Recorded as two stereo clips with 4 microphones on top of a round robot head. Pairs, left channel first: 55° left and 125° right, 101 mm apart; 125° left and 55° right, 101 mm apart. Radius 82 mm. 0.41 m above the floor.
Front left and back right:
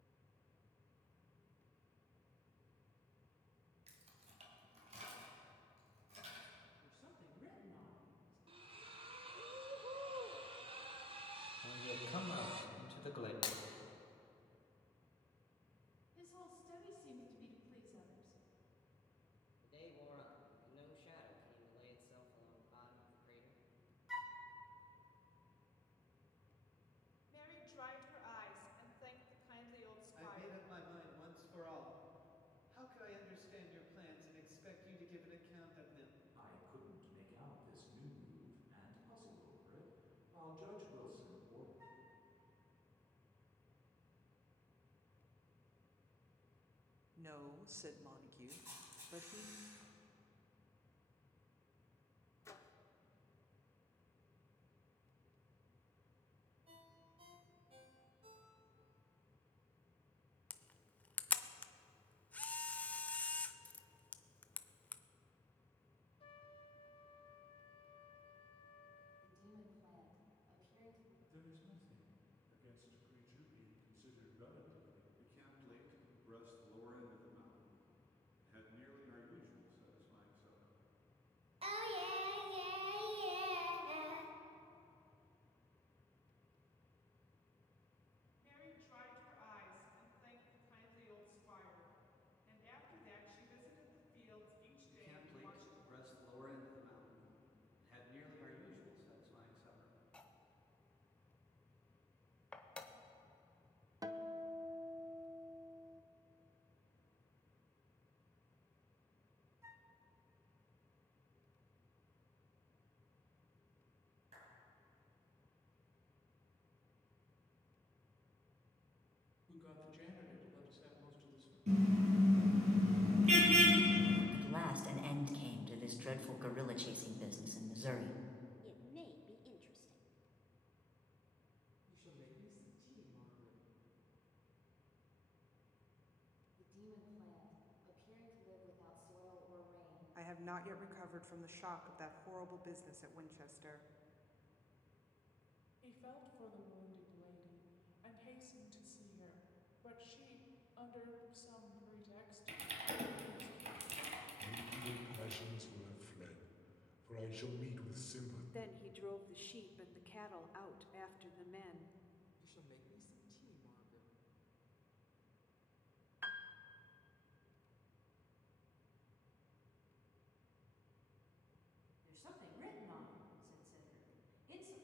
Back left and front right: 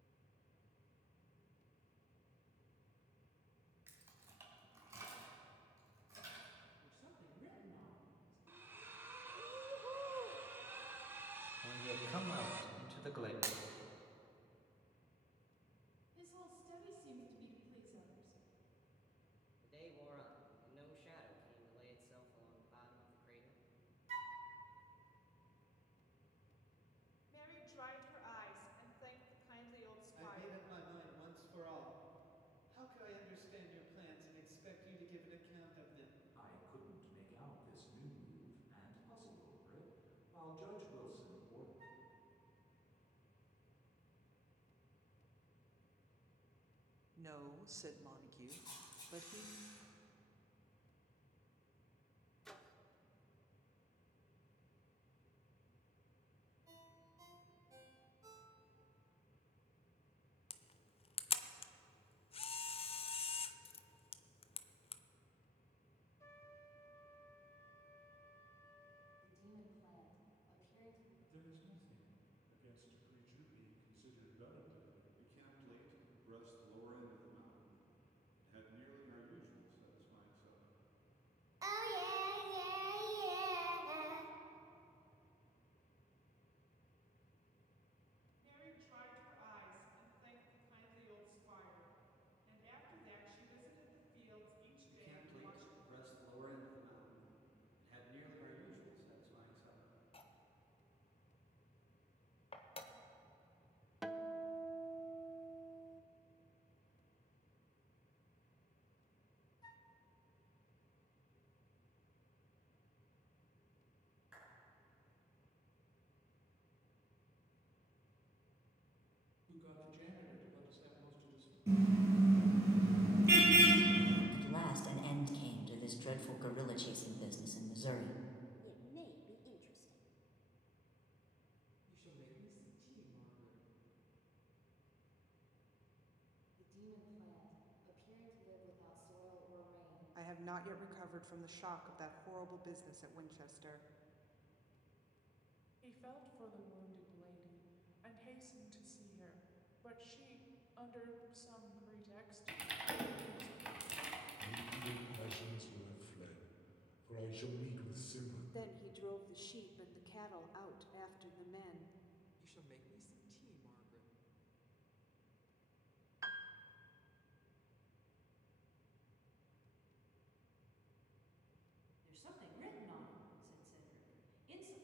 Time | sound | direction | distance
3.9 | keys jangling | 120° right | 1.9 m
6.8 | a woman speaking | 50° right | 6 m
8.5 | a splash | 120° right | 1.1 m
11.6 | a man speaking | 30° left | 2.5 m
13.4 | breaking glass | 10° left | 1.3 m
16.1 | a woman speaking | 25° right | 4.5 m
19.6 | a man speaking | 40° left | 1.6 m
24.1 | a flute | 40° right | 1.6 m
27.3 | a woman speaking | 85° left | 1.8 m
30.1 | a man speaking | 50° right | 3.5 m
36.4 | a man speaking | 165° right | 5 m
41.8 | a flute | 65° right | 4.5 m
47.2 | a woman speaking | 80° right | 0.9 m
48.5 | a camera shutter | 175° left | 4 m
52.5 | a microwave | 45° left | 1.0 m
56.7 | a ringtone | 105° right | 1.6 m
60.5 | a camera shutter | 130° left | 0.6 m
66.2 | a trumpet | 65° left | 1.2 m
69.2 | a woman speaking | 175° right | 4.5 m
71.2 | a man speaking | 60° right | 5.5 m
75.2 | a man speaking | 50° right | 5 m
81.6 | singing | 110° right | 1.3 m
88.4 | a woman speaking | 20° right | 4.5 m
94.9 | a man speaking | 45° right | 5 m
100.1 | cutlery clinking | 135° left | 1.1 m
104.0 | a guitar | 140° right | 0.8 m
109.6 | a flute | 170° left | 0.8 m
114.3 | a clap | 135° right | 5 m
119.5 | a woman speaking | 35° right | 6 m
121.7 | a car horn | 120° right | 4.5 m
124.3 | a man speaking | 160° left | 1.6 m
128.6 | a woman speaking | 125° left | 0.8 m
131.9 | a woman speaking | 80° right | 4.5 m
136.6 | a woman speaking | 50° right | 4.5 m
140.2 | a woman speaking | 70° right | 1.0 m
145.8 | a woman speaking | 40° left | 2 m
152.5 | typing on a keyboard | 135° right | 1.5 m
154.4 | a man speaking | 140° left | 1.8 m
158.5 | a woman speaking | 120° left | 1.0 m
162.4 | a woman speaking | 35° left | 1.7 m
166.2 | a piano | 75° right | 0.7 m
172.0 | a woman speaking | 60° right | 3 m